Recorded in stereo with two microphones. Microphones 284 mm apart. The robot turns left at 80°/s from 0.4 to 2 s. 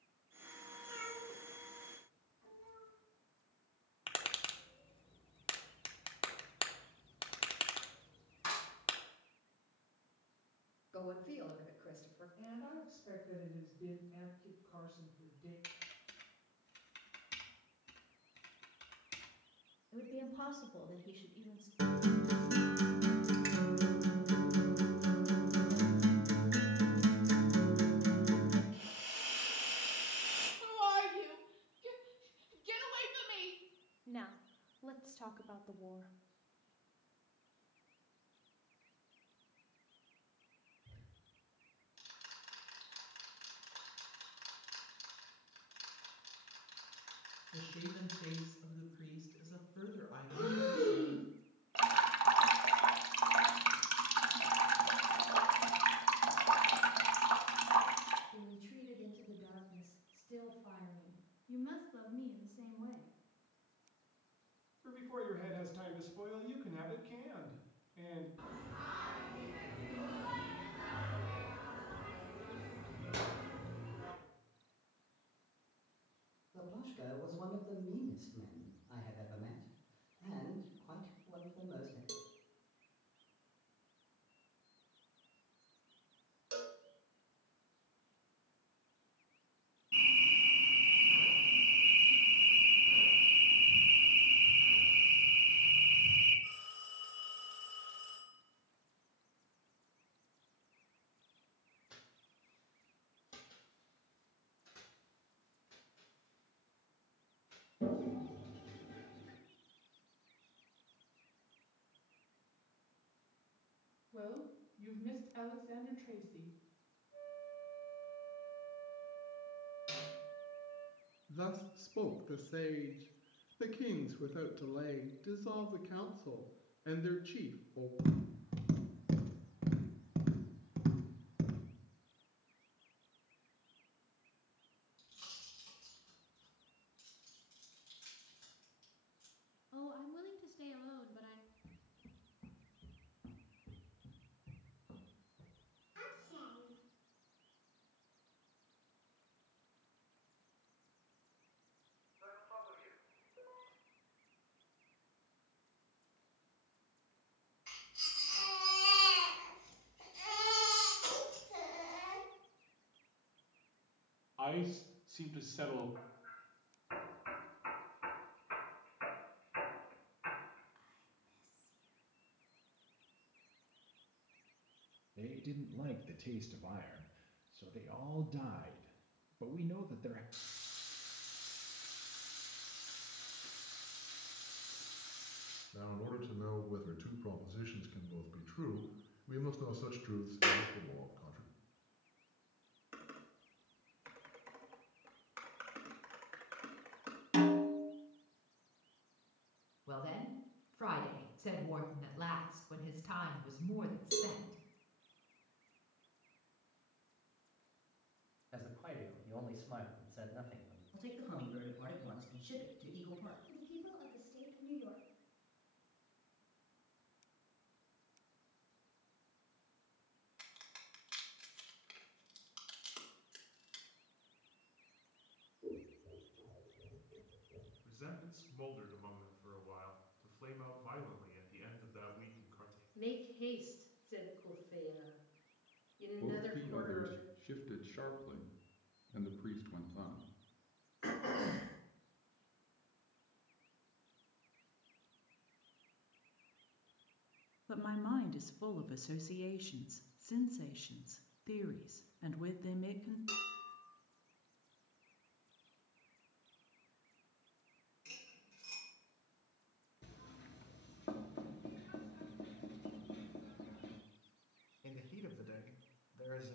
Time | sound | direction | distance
0.9 | a cat meowing | 15° right (ahead or behind) | 2.0 m
4.1 | tapping | 20° left (ahead or behind) | 0.5 m
8.4 | a clap | 80° left | 4.5 m
10.9 | a woman speaking | 45° left (ahead or behind) | 2 m
12.4 | a woman speaking | 20° left (ahead or behind) | 4 m
15.6 | typing on a keyboard | 40° left (ahead or behind) | 0.8 m
19.9 | a woman speaking | 25° left (ahead or behind) | 1.6 m
21.8 | a guitar | 50° right (ahead or behind) | 0.6 m
28.7 | a hiss | 40° right (ahead or behind) | 1.3 m
30.6 | a shout | 20° right (ahead or behind) | 1.3 m
34.1 | a woman speaking | 5° left (ahead or behind) | 0.7 m
40.9 | ticking | 20° right (ahead or behind) | 1.9 m
47.5 | a woman speaking | 60° left (ahead or behind) | 1.8 m
50.3 | breathing | 75° left (ahead or behind) | 1.6 m
51.8 | dripping | 65° right (ahead or behind) | 0.6 m
58.3 | a woman speaking | 75° left (ahead or behind) | 3.5 m
61.5 | a woman speaking | 80° left | 2.5 m
64.8 | a man speaking | centre (ahead or behind) | 4 m
68.4 | singing | 5° right (ahead or behind) | 3 m
73.1 | an explosion | 35° right (ahead or behind) | 1.2 m
76.5 | a man speaking | 10° left (ahead or behind) | 4.5 m
82.1 | a cowbell | 55° right (ahead or behind) | 0.6 m
86.5 | a cowbell | 65° right (ahead or behind) | 0.6 m
89.9 | an alarm | 65° left (ahead or behind) | 4.5 m
96.4 | a phone ringing | 30° left (ahead or behind) | 4 m
101.9 | footsteps | 5° right (ahead or behind) | 2 m
107.8 | a toilet flushing | 35° left (ahead or behind) | 2 m
114.1 | a woman speaking | 30° left (ahead or behind) | 3.5 m
117.1 | a flute | 50° left (ahead or behind) | 3 m
119.9 | a snare drum | 75° left (ahead or behind) | 4 m
121.3 | a woman speaking | 55° left (ahead or behind) | 0.8 m
128.0 | tapping | 45° right (ahead or behind) | 0.7 m
135.0 | a pop | 85° left | 4.5 m
139.7 | a woman speaking | 55° left (ahead or behind) | 0.5 m
141.5 | footsteps | 15° left (ahead or behind) | 1.8 m
145.9 | a child speaking | 45° left (ahead or behind) | 3.5 m
152.2 | a man speaking | 10° right (ahead or behind) | 1.8 m
157.7 | a baby crying | 35° left (ahead or behind) | 3 m
164.4 | a man speaking | 15° right (ahead or behind) | 1.1 m
165.9 | hammering | 75° left (ahead or behind) | 4 m
170.8 | whispering | 5° right (ahead or behind) | 2 m
175.2 | a man speaking | 35° right (ahead or behind) | 0.5 m
180.3 | frying | 75° left (ahead or behind) | 2.5 m
185.7 | a man speaking | 55° left (ahead or behind) | 1.0 m
190.4 | a clap | 30° left (ahead or behind) | 3 m
192.9 | typing on a keyboard | 10° right (ahead or behind) | 1.0 m
197.3 | a snare drum | 45° right (ahead or behind) | 1.3 m
199.9 | a woman speaking | 65° left (ahead or behind) | 1.1 m
204.1 | a cowbell | 45° left (ahead or behind) | 1.7 m
208.5 | a man speaking | 5° right (ahead or behind) | 1.7 m
210.9 | a man speaking | 45° left (ahead or behind) | 4 m
213.5 | a woman speaking | 85° left | 4.5 m
220.4 | a crack | 5° right (ahead or behind) | 1.3 m
225.6 | scissors | 25° right (ahead or behind) | 1.7 m
227.8 | a man speaking | 75° left (ahead or behind) | 2 m
232.9 | a woman speaking | 80° left | 1.9 m
236.2 | a man speaking | 40° left (ahead or behind) | 0.9 m
241.0 | throat clearing | 55° left (ahead or behind) | 2.5 m
247.7 | a woman speaking | 60° left (ahead or behind) | 0.5 m
253.3 | dishes clattering | 50° left (ahead or behind) | 3.5 m
258.1 | cutlery clinking | 75° left (ahead or behind) | 2.5 m
260.0 | knocking | 40° left (ahead or behind) | 0.8 m
264.8 | a man speaking | 75° left (ahead or behind) | 1.2 m